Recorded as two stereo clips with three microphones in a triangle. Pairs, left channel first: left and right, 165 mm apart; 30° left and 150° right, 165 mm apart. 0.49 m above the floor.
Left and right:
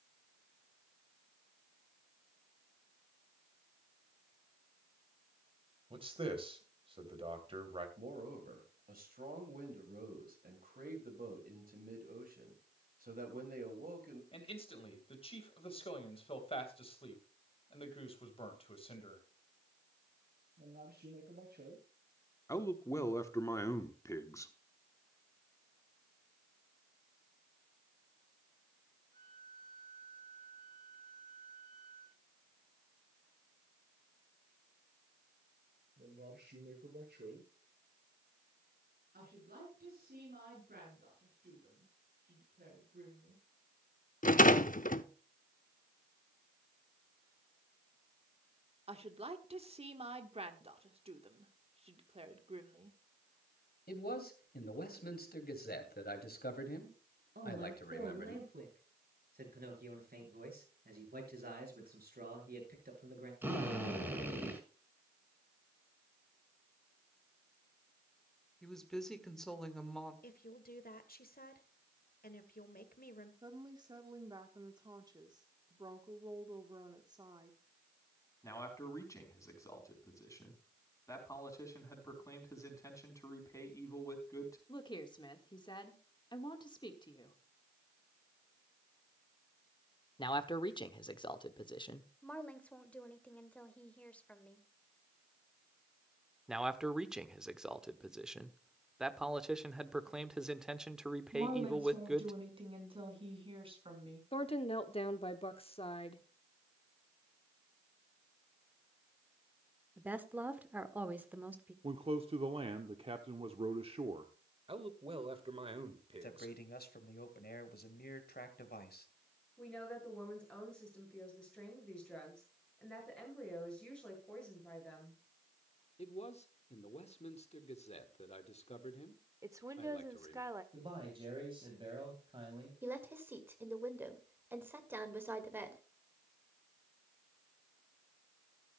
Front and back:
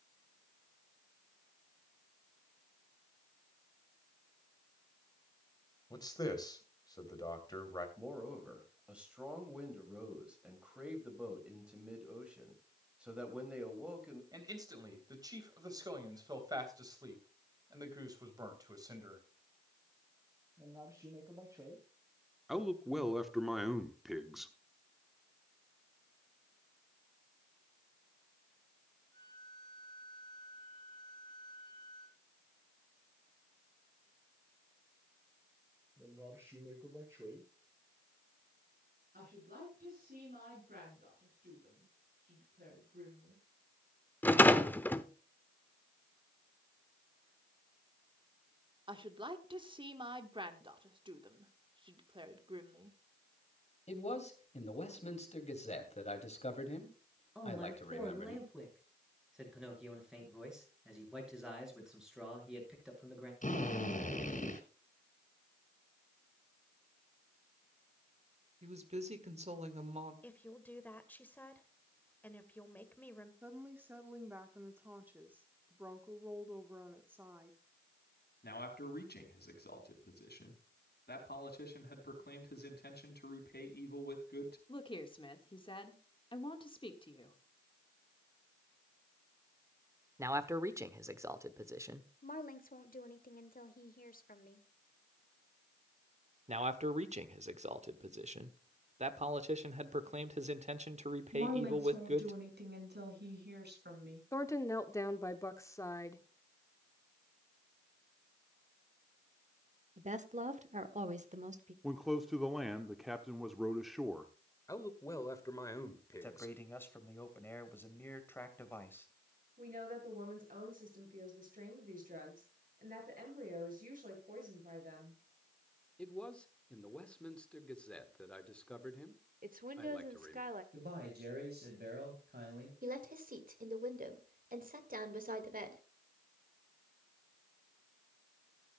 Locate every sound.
5.9 s a man speaking: 35° right, 2.5 m
8.0 s a man speaking: 65° right, 2.5 m
14.3 s a man speaking: 145° left, 3 m
20.6 s a man speaking: 80° right, 2.5 m
22.5 s a man speaking: 125° left, 1.0 m
29.1 s a violin: 125° right, 9.5 m
36.0 s a man speaking: 75° right, 8 m
39.1 s a woman speaking: 120° right, 7.5 m
44.2 s a rattle: 105° left, 0.6 m
48.9 s a woman speaking: 110° right, 1.4 m
53.9 s a man speaking: 75° left, 2.5 m
57.4 s a man speaking: 65° right, 7 m
63.4 s a drill: 10° right, 4.5 m
68.6 s a woman speaking: 175° left, 1.6 m
70.2 s a woman speaking: 110° left, 1.4 m
73.4 s a woman speaking: 90° right, 1.2 m
78.4 s a man speaking: 20° left, 4 m
84.7 s a woman speaking: 55° left, 1.4 m
90.2 s a man speaking: 145° left, 1.0 m
92.2 s a woman speaking: 10° left, 1.3 m
96.5 s a man speaking: 175° right, 1.0 m
101.3 s a woman speaking: 150° right, 5 m
104.3 s a woman speaking: 85° left, 0.9 m
110.0 s a woman speaking: 165° right, 1.2 m
111.8 s a man speaking: 60° right, 0.9 m
114.7 s a man speaking: 40° right, 1.8 m
116.2 s a man speaking: 105° left, 2.0 m
119.6 s a woman speaking: 175° left, 7.5 m
126.0 s a man speaking: 110° left, 1.3 m
129.4 s a woman speaking: 160° right, 1.1 m
130.7 s a man speaking: 150° right, 3 m
132.8 s a woman speaking: 165° right, 2.0 m